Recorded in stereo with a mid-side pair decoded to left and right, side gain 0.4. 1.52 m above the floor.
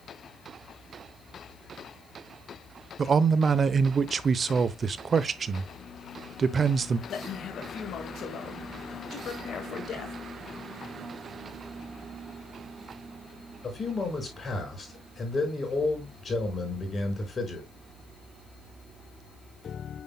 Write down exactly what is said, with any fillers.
But on the manner in which we solve this question depends the... Let me have a few moments alone to prepare for death. A few moments passed, and then the old gentleman began to fidget.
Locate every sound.
3.0 s a man speaking: 50° right, 0.8 m
7.1 s a man speaking: 70° left, 2.0 m
13.6 s a man speaking: 35° left, 5.5 m